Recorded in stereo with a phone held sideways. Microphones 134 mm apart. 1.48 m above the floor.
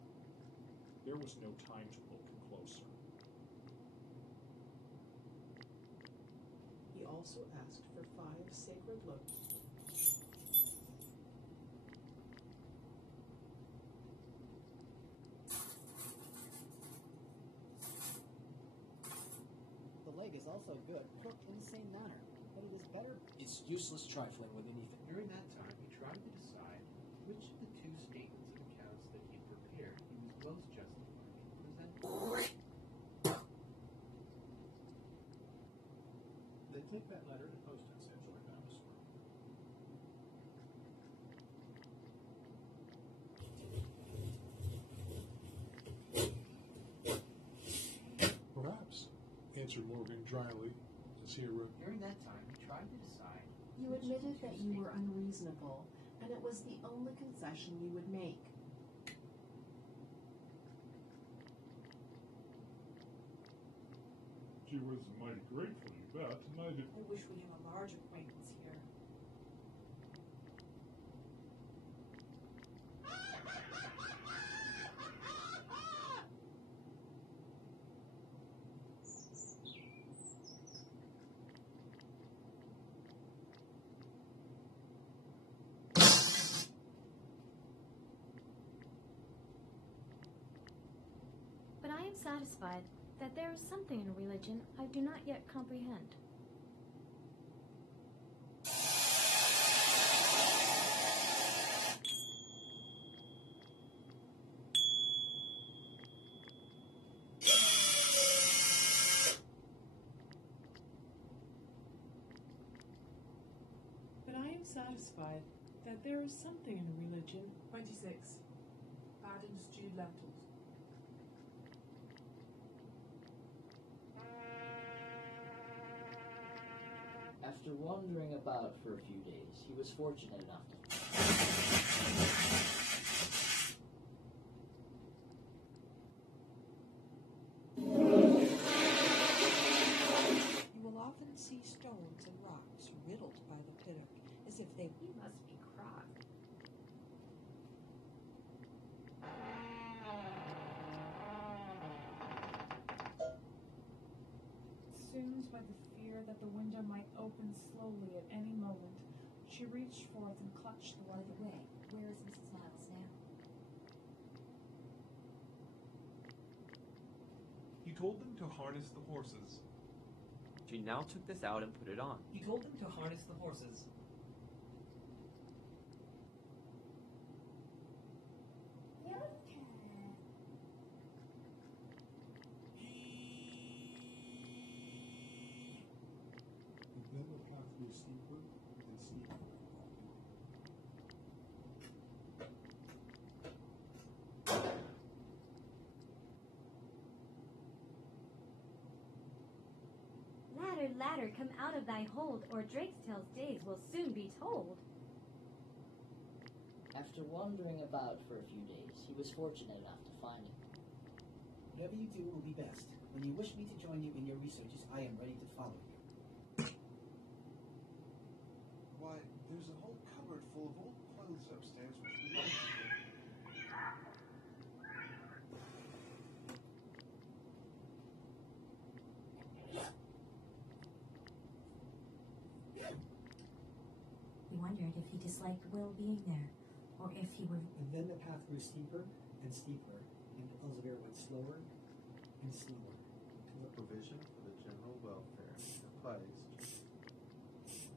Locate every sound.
1.1 s a man speaking: 65° left (ahead or behind), 0.5 m
6.9 s a woman speaking: 35° right (ahead or behind), 2.5 m
9.3 s keys jangling: 40° right (ahead or behind), 1.2 m
15.5 s cutlery clinking: 35° right (ahead or behind), 2 m
20.1 s a man speaking: 50° right (ahead or behind), 0.5 m
23.4 s a man speaking: 45° left (ahead or behind), 0.7 m
25.1 s a man speaking: 85° right, 1.5 m
32.0 s throat clearing: 25° right (ahead or behind), 0.6 m
36.7 s a man speaking: 40° right (ahead or behind), 1.5 m
43.4 s writing: 70° right (ahead or behind), 1.5 m
48.5 s a man speaking: 40° right (ahead or behind), 0.7 m
51.8 s a man speaking: 35° right (ahead or behind), 2.5 m
53.8 s a woman speaking: 25° right (ahead or behind), 1.3 m
59.1 s a camera shutter: 20° left (ahead or behind), 1.5 m
64.7 s a man speaking: 75° right (ahead or behind), 1.0 m
66.9 s a woman speaking: 55° right (ahead or behind), 2.5 m
73.0 s laughter: 30° right (ahead or behind), 2.5 m
79.0 s a bird: 25° left (ahead or behind), 1.2 m
86.0 s breaking glass: 25° right (ahead or behind), 0.6 m
91.8 s a woman speaking: 10° right (ahead or behind), 0.7 m
98.6 s a hiss: 25° right (ahead or behind), 1.4 m
102.0 s a chime: centre (ahead or behind), 0.6 m
107.4 s a drill: 75° left (ahead or behind), 1.0 m
114.3 s a woman speaking: 75° left (ahead or behind), 0.7 m
117.7 s a woman speaking: 20° right (ahead or behind), 1.6 m
124.2 s a trumpet: 70° right (ahead or behind), 2 m
127.4 s a man speaking: 40° left (ahead or behind), 1.1 m
130.9 s crumpling: 20° right (ahead or behind), 2.5 m
137.8 s a toilet flushing: 5° right (ahead or behind), 0.6 m
140.7 s a woman speaking: 55° left (ahead or behind), 0.6 m
145.0 s a woman speaking: 5° left (ahead or behind), 1.6 m
149.2 s a squeak: centre (ahead or behind), 1.0 m
153.2 s a cowbell: 30° right (ahead or behind), 1.1 m
154.9 s a woman speaking: 55° right (ahead or behind), 1.3 m
161.1 s a woman speaking: 45° right (ahead or behind), 1.5 m
167.8 s a man speaking: 5° right (ahead or behind), 0.7 m
170.7 s a man speaking: 5° right (ahead or behind), 0.5 m
172.3 s a man speaking: 75° right (ahead or behind), 1.6 m
179.0 s a child speaking: 50° left (ahead or behind), 1.1 m
182.8 s a phone buzzing: 35° right (ahead or behind), 1.4 m
186.9 s a man speaking: 70° right (ahead or behind), 1.4 m
189.1 s footsteps: 25° left (ahead or behind), 1.8 m; by 194.1 s 30° right (ahead or behind), 2.5 m
194.5 s a gunshot: 20° right (ahead or behind), 2.5 m
200.5 s a woman speaking: 5° left (ahead or behind), 0.6 m
206.9 s a man speaking: 40° left (ahead or behind), 1.0 m
211.7 s a man speaking: 55° right (ahead or behind), 2 m
216.6 s a splash: 20° right (ahead or behind), 0.5 m
219.0 s a man speaking: 55° right (ahead or behind), 1.2 m
222.0 s a cat meowing: 20° left (ahead or behind), 0.7 m
225.5 s a drawer: 20° left (ahead or behind), 1.1 m
229.4 s a zipper: 60° right (ahead or behind), 2 m
234.5 s a woman speaking: 20° left (ahead or behind), 1.7 m
237.8 s a man speaking: 60° right (ahead or behind), 1.6 m
243.8 s a man speaking: 20° left (ahead or behind), 1.7 m
245.6 s a hiss: 50° right (ahead or behind), 1.9 m